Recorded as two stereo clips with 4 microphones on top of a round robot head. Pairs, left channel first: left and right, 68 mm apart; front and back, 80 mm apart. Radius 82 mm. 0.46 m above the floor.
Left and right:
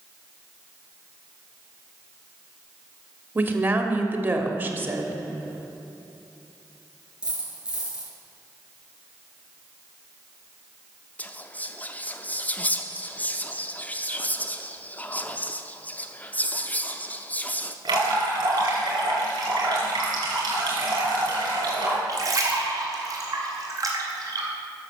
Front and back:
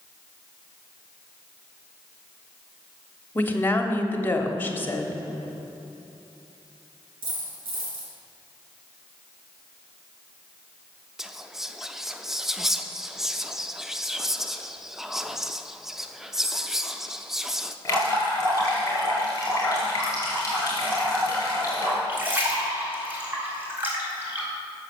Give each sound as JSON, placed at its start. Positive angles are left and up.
{"t": 3.4, "sound": "a woman speaking", "azimuth_deg": -50, "distance_m": 1.3}
{"t": 7.2, "sound": "a dropped coin", "azimuth_deg": -165, "distance_m": 4.0}
{"t": 11.2, "sound": "whispering", "azimuth_deg": 100, "distance_m": 0.7}
{"t": 17.9, "sound": "dripping", "azimuth_deg": -60, "distance_m": 4.0}
{"t": 22.1, "sound": "a splash", "azimuth_deg": -115, "distance_m": 2.5}